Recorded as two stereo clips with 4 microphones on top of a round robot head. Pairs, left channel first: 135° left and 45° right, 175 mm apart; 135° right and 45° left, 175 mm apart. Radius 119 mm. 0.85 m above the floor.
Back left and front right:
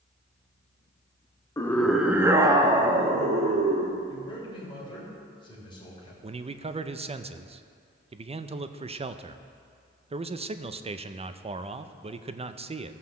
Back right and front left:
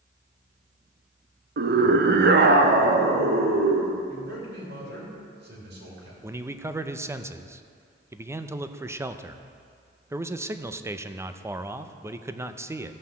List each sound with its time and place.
1.6 s a scream: 65° left, 0.9 m; by 4.0 s 5° left, 2.5 m
4.1 s a man speaking: 70° left, 3.5 m
6.2 s a man speaking: 20° right, 0.7 m